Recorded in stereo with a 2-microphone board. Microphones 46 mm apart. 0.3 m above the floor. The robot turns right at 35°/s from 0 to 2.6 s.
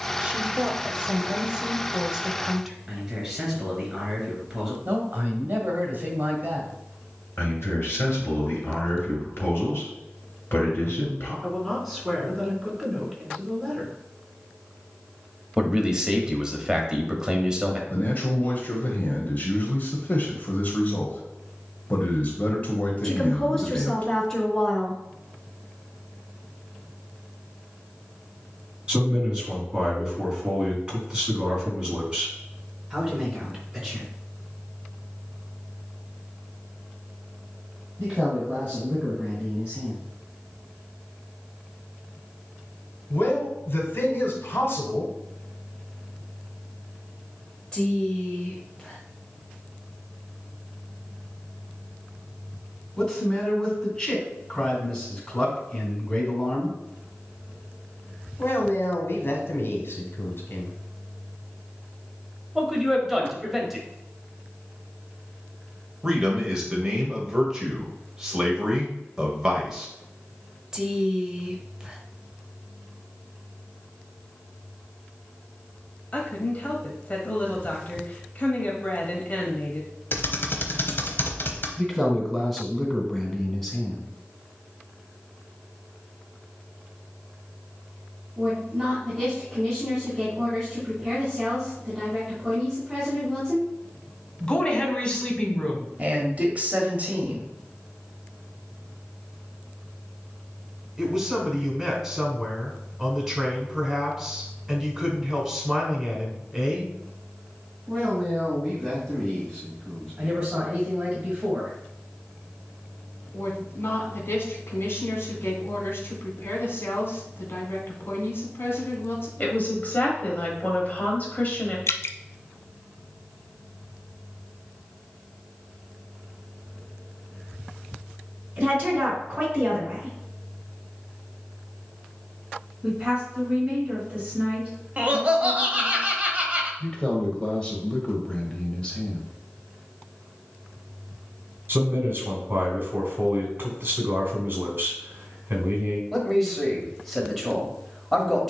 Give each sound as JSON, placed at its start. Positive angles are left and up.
{"t": 0.2, "sound": "a woman speaking", "side_deg": -30, "distance_m": 0.9}
{"t": 2.9, "sound": "a man speaking", "side_deg": -15, "distance_m": 3.5}
{"t": 4.8, "sound": "a man speaking", "side_deg": -45, "distance_m": 1.9}
{"t": 7.4, "sound": "a man speaking", "side_deg": 55, "distance_m": 3.0}
{"t": 11.4, "sound": "a woman speaking", "side_deg": -10, "distance_m": 2.5}
{"t": 15.6, "sound": "a man speaking", "side_deg": -15, "distance_m": 1.2}
{"t": 17.9, "sound": "a man speaking", "side_deg": 35, "distance_m": 1.2}
{"t": 23.0, "sound": "a woman speaking", "side_deg": 10, "distance_m": 3.0}
{"t": 28.9, "sound": "a man speaking", "side_deg": -25, "distance_m": 3.0}
{"t": 32.9, "sound": "a man speaking", "side_deg": -15, "distance_m": 3.0}
{"t": 38.0, "sound": "a man speaking", "side_deg": -25, "distance_m": 2.5}
{"t": 43.1, "sound": "a man speaking", "side_deg": 55, "distance_m": 2.5}
{"t": 47.7, "sound": "a woman speaking", "side_deg": 20, "distance_m": 1.2}
{"t": 53.0, "sound": "a man speaking", "side_deg": 25, "distance_m": 3.0}
{"t": 58.4, "sound": "a man speaking", "side_deg": 60, "distance_m": 1.8}
{"t": 62.5, "sound": "a man speaking", "side_deg": -5, "distance_m": 1.5}
{"t": 66.0, "sound": "a man speaking", "side_deg": -15, "distance_m": 1.5}
{"t": 70.7, "sound": "a woman speaking", "side_deg": -15, "distance_m": 1.3}
{"t": 76.1, "sound": "a woman speaking", "side_deg": 35, "distance_m": 1.4}
{"t": 80.1, "sound": "typing on a keyboard", "side_deg": 50, "distance_m": 1.0}
{"t": 81.8, "sound": "a man speaking", "side_deg": 5, "distance_m": 2.5}
{"t": 88.4, "sound": "a woman speaking", "side_deg": -15, "distance_m": 3.0}
{"t": 94.4, "sound": "a woman speaking", "side_deg": 20, "distance_m": 1.8}
{"t": 96.0, "sound": "a man speaking", "side_deg": -35, "distance_m": 1.5}
{"t": 101.0, "sound": "a man speaking", "side_deg": 5, "distance_m": 1.8}
{"t": 107.9, "sound": "a man speaking", "side_deg": -20, "distance_m": 2.5}
{"t": 110.2, "sound": "a man speaking", "side_deg": -25, "distance_m": 2.0}
{"t": 113.3, "sound": "a woman speaking", "side_deg": 60, "distance_m": 2.0}
{"t": 119.4, "sound": "a woman speaking", "side_deg": 35, "distance_m": 1.8}
{"t": 121.9, "sound": "dripping", "side_deg": 75, "distance_m": 0.5}
{"t": 128.6, "sound": "a woman speaking", "side_deg": -35, "distance_m": 3.5}
{"t": 132.8, "sound": "a woman speaking", "side_deg": -35, "distance_m": 3.0}
{"t": 135.0, "sound": "laughter", "side_deg": -30, "distance_m": 1.2}
{"t": 136.8, "sound": "a man speaking", "side_deg": 20, "distance_m": 1.5}
{"t": 141.7, "sound": "a man speaking", "side_deg": -50, "distance_m": 2.0}
{"t": 146.1, "sound": "a man speaking", "side_deg": 5, "distance_m": 1.7}